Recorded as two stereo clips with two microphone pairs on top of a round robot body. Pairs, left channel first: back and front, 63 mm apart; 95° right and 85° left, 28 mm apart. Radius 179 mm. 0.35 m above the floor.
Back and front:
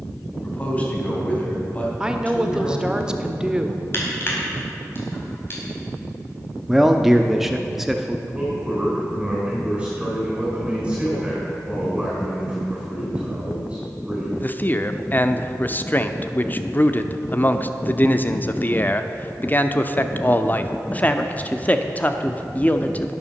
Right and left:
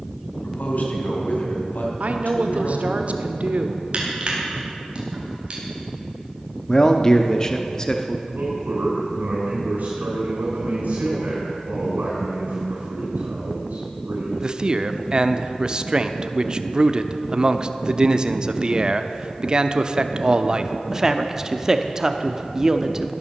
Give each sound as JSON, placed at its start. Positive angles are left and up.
{"t": 0.4, "sound": "a man speaking", "azimuth_deg": -115, "distance_m": 3.5}
{"t": 2.0, "sound": "a woman speaking", "azimuth_deg": 70, "distance_m": 1.5}
{"t": 3.9, "sound": "crushing", "azimuth_deg": 125, "distance_m": 4.0}
{"t": 6.7, "sound": "a man speaking", "azimuth_deg": -70, "distance_m": 1.1}
{"t": 8.3, "sound": "a man speaking", "azimuth_deg": 80, "distance_m": 4.5}
{"t": 14.4, "sound": "a man speaking", "azimuth_deg": 125, "distance_m": 1.1}
{"t": 20.9, "sound": "a man speaking", "azimuth_deg": 135, "distance_m": 1.0}